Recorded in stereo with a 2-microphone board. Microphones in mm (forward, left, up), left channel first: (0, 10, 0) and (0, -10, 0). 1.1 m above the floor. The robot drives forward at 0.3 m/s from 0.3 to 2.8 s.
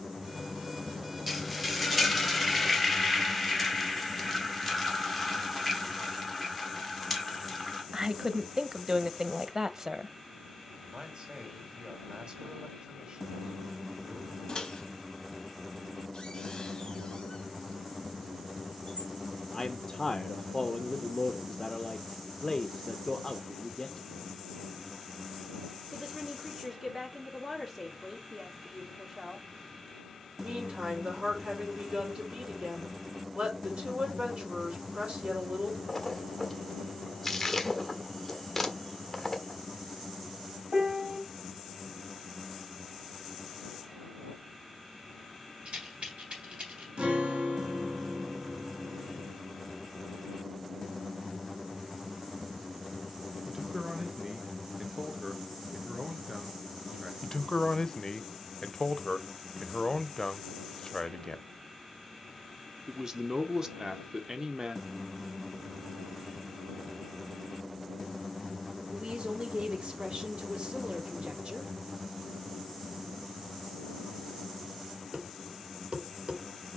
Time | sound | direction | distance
1.3 | frying | 5° right (ahead or behind) | 1.3 m
7.9 | a woman speaking | 30° right (ahead or behind) | 0.7 m
10.8 | a man speaking | 55° right (ahead or behind) | 2.0 m
14.5 | a microwave | 35° left (ahead or behind) | 1.8 m
19.5 | a man speaking | 15° left (ahead or behind) | 0.6 m
25.9 | a woman speaking | 10° right (ahead or behind) | 2.5 m
30.4 | a woman speaking | 65° right (ahead or behind) | 3.5 m
35.9 | a splash | 5° left (ahead or behind) | 1.3 m
40.7 | a piano | 85° right | 1.7 m
45.6 | a rattle | 75° right (ahead or behind) | 4 m
47.0 | a guitar | 75° right (ahead or behind) | 1.6 m
53.5 | a man speaking | 20° right (ahead or behind) | 1.1 m
57.2 | a man speaking | 25° left (ahead or behind) | 0.6 m
62.9 | a man speaking | 35° right (ahead or behind) | 1.0 m
68.9 | a woman speaking | 80° right | 2 m
75.1 | a thud | 75° right (ahead or behind) | 1.9 m